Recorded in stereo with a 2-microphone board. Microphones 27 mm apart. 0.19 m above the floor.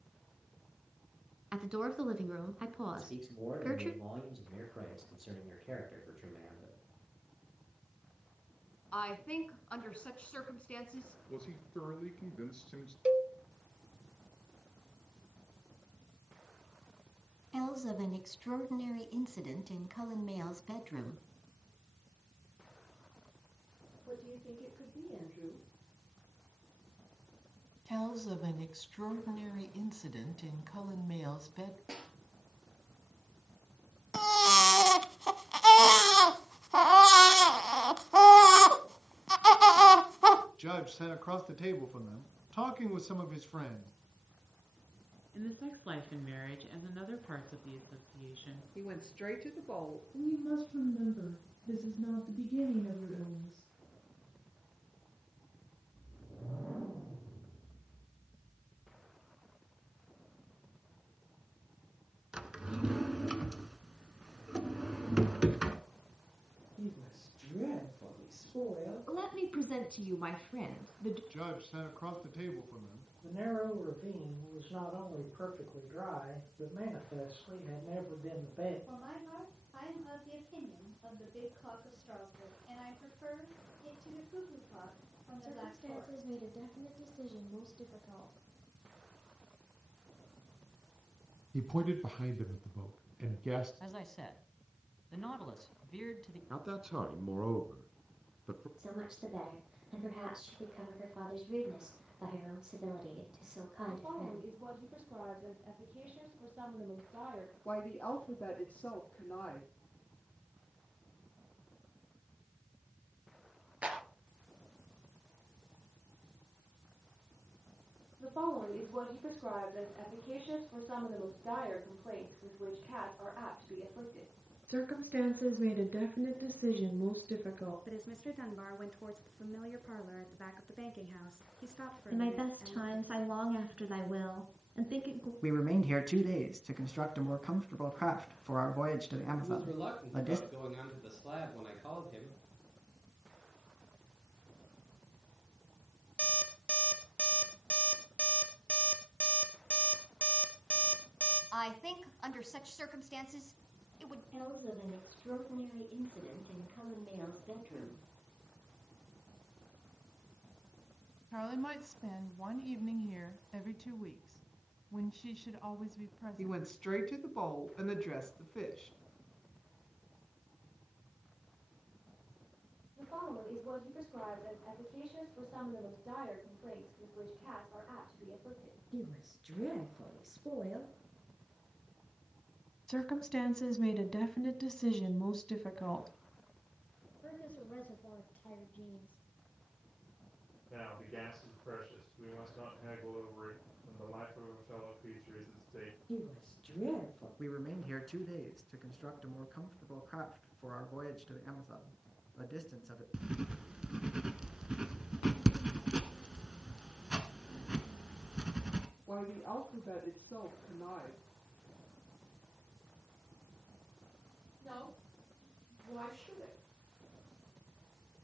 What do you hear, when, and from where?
1.5 s a woman speaking: 35° right (ahead or behind), 1.9 m
2.9 s a man speaking: 15° right (ahead or behind), 6.5 m
8.9 s a woman speaking: 50° left (ahead or behind), 2 m
11.3 s a man speaking: 35° left (ahead or behind), 3 m
13.1 s a cowbell: 45° right (ahead or behind), 0.5 m
17.5 s a woman speaking: 5° right (ahead or behind), 1.3 m
24.1 s a woman speaking: 35° right (ahead or behind), 8 m
27.9 s a woman speaking: centre (ahead or behind), 1.5 m
31.9 s a snare drum: 30° right (ahead or behind), 2.5 m
34.1 s a baby crying: 15° left (ahead or behind), 0.7 m
40.6 s a man speaking: 30° right (ahead or behind), 1.5 m
45.3 s a woman speaking: 55° right (ahead or behind), 2 m
48.8 s a woman speaking: 30° left (ahead or behind), 3 m
50.1 s a woman speaking: 10° left (ahead or behind), 3.5 m
55.9 s a whoosh: 25° right (ahead or behind), 8 m
62.3 s a drawer: 30° right (ahead or behind), 1.2 m
66.8 s a woman speaking: 10° right (ahead or behind), 7.5 m
69.1 s a woman speaking: 40° left (ahead or behind), 1.5 m
71.3 s a man speaking: 40° right (ahead or behind), 1.9 m
73.2 s a man speaking: 50° right (ahead or behind), 8 m
78.9 s a woman speaking: 15° right (ahead or behind), 7.5 m
85.4 s a woman speaking: 25° right (ahead or behind), 5.5 m
91.5 s a man speaking: 20° right (ahead or behind), 1.3 m
93.8 s a man speaking: 15° left (ahead or behind), 1.3 m
96.5 s a man speaking: 20° right (ahead or behind), 1.6 m
98.8 s a woman speaking: 30° right (ahead or behind), 7 m
103.9 s a woman speaking: 70° right (ahead or behind), 6.5 m
107.7 s a woman speaking: 55° left (ahead or behind), 5.5 m
113.8 s a clap: 55° right (ahead or behind), 3.5 m
118.2 s a woman speaking: 65° right (ahead or behind), 9 m
124.7 s a woman speaking: 65° right (ahead or behind), 3 m
127.8 s a woman speaking: 25° left (ahead or behind), 2.5 m
132.1 s a woman speaking: 50° right (ahead or behind), 2.5 m
135.4 s a man speaking: 25° left (ahead or behind), 1.4 m
139.4 s a man speaking: 35° right (ahead or behind), 5.5 m
146.2 s an alarm clock: 60° left (ahead or behind), 1.7 m
151.5 s a woman speaking: 10° left (ahead or behind), 1.4 m
154.3 s a woman speaking: 50° right (ahead or behind), 6 m
161.3 s a woman speaking: 5° left (ahead or behind), 1.0 m
166.4 s a woman speaking: 15° left (ahead or behind), 2 m
173.0 s a woman speaking: 40° right (ahead or behind), 10 m
178.9 s a woman speaking: 10° right (ahead or behind), 3.5 m
182.9 s a woman speaking: 20° left (ahead or behind), 1.4 m
187.2 s a woman speaking: 70° left (ahead or behind), 5 m
190.7 s a man speaking: centre (ahead or behind), 7.5 m
196.1 s a woman speaking: 15° left (ahead or behind), 6 m
197.4 s a man speaking: 5° left (ahead or behind), 2 m
203.1 s writing: 30° right (ahead or behind), 1.2 m
209.1 s a woman speaking: 45° left (ahead or behind), 6.5 m
214.6 s a woman speaking: 20° right (ahead or behind), 9 m